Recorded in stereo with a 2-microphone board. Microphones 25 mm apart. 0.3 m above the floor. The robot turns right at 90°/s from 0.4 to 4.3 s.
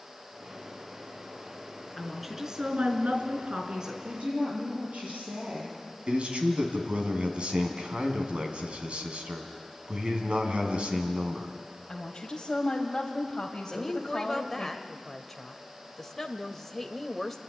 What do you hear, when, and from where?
2.0 s a woman speaking: 160° left, 4 m; by 3.9 s 20° right, 4 m
4.0 s a woman speaking: 80° right, 7.5 m; by 5.8 s 70° right (ahead or behind), 7.5 m
6.1 s a man speaking: 60° right (ahead or behind), 3 m
11.9 s a woman speaking: 20° left (ahead or behind), 1.9 m
13.7 s a woman speaking: 10° left (ahead or behind), 1.0 m